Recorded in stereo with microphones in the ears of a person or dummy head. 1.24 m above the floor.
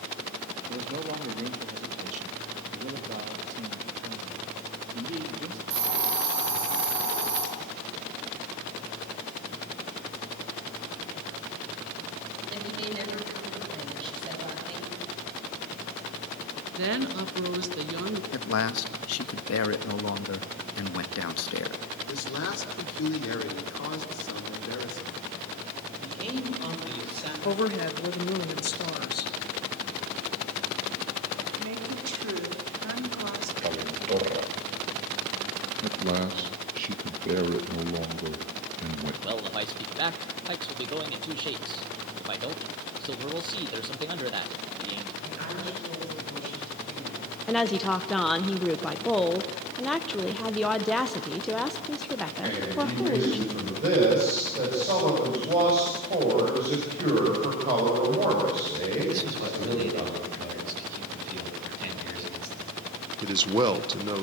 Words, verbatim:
There was no longer room for hesitation. The will of God seemed determined. Indeed, Vincent... Then you may never come to play, she said laughing. Then uprose the young... At last, she could bear it no longer and went downstairs. This last peculiarity caused some embarrassment. He came on the Sabbath. Overhead were the moon and stars. Make it true, uncrossed. At last, she could bear it no longer and went. Well, if I speak back, pipes will be going in two shapes. If I don't, Silver will see there's something under that. Being... And as he talked on, he grew quite bold, and actually had the audacity to ask Miss Rebecca for whom. This, that Sullivan's lost spore is a cure for cholera morbus, eh? This is what really the cards to keep the field for ten years. It is well to know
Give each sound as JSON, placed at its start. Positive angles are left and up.
{"t": 0.7, "sound": "a man speaking", "side_deg": -40, "distance_m": 1.8}
{"t": 5.7, "sound": "a hiss", "side_deg": -85, "distance_m": 8.5}
{"t": 12.5, "sound": "a woman speaking", "side_deg": -25, "distance_m": 9.0}
{"t": 16.8, "sound": "a woman speaking", "side_deg": -65, "distance_m": 1.7}
{"t": 18.3, "sound": "a man speaking", "side_deg": 80, "distance_m": 1.3}
{"t": 22.1, "sound": "a man speaking", "side_deg": 75, "distance_m": 3.0}
{"t": 26.0, "sound": "a man speaking", "side_deg": -35, "distance_m": 4.0}
{"t": 27.4, "sound": "a woman speaking", "side_deg": 50, "distance_m": 1.7}
{"t": 31.6, "sound": "a woman speaking", "side_deg": -80, "distance_m": 3.5}
{"t": 33.6, "sound": "a man speaking", "side_deg": -45, "distance_m": 1.7}
{"t": 35.8, "sound": "a man speaking", "side_deg": -50, "distance_m": 1.0}
{"t": 39.2, "sound": "a man speaking", "side_deg": -25, "distance_m": 1.1}
{"t": 45.2, "sound": "a woman speaking", "side_deg": -50, "distance_m": 8.5}
{"t": 47.5, "sound": "a woman speaking", "side_deg": 0, "distance_m": 1.0}
{"t": 52.4, "sound": "a man speaking", "side_deg": -35, "distance_m": 6.0}
{"t": 59.1, "sound": "a man speaking", "side_deg": -50, "distance_m": 7.5}
{"t": 63.2, "sound": "a man speaking", "side_deg": -25, "distance_m": 1.0}